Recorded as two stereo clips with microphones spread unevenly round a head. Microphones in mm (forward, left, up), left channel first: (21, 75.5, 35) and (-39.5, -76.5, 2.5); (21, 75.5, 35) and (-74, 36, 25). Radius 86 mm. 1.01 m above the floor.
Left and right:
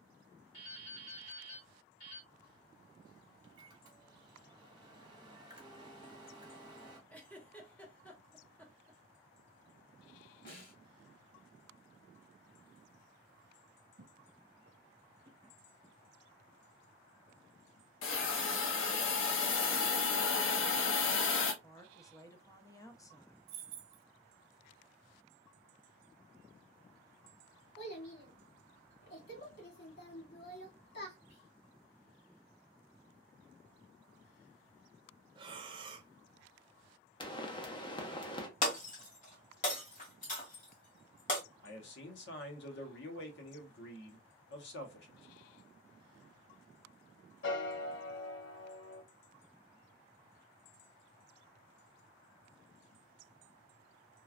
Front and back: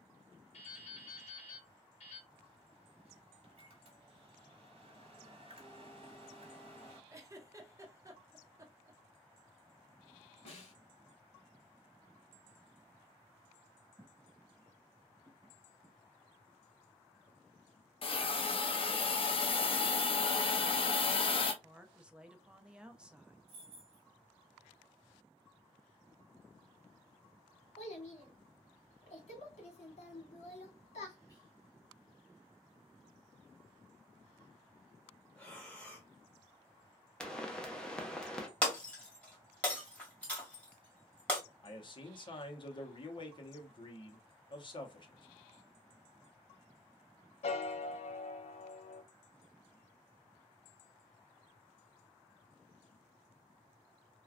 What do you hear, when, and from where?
0.5 s dripping: 35° left, 1.8 m
2.3 s a microwave: 170° right, 1.1 m
7.1 s a giggle: 160° left, 0.8 m
10.4 s a snare drum: 35° left, 1.6 m
14.0 s footsteps: 85° right, 1.3 m; by 17.4 s 135° left, 1.6 m
18.0 s a hiss: 55° left, 0.7 m
21.6 s a woman speaking: 140° left, 0.6 m
23.5 s keys jangling: 100° right, 0.6 m
27.8 s a child speaking: 35° left, 1.8 m
31.3 s whispering: 80° left, 2 m
35.4 s breathing: 60° right, 0.6 m
37.2 s a pop: 105° left, 0.8 m
38.6 s breaking glass: 95° left, 1.4 m
41.6 s a man speaking: 60° left, 1.0 m
47.4 s a piano: 45° left, 0.5 m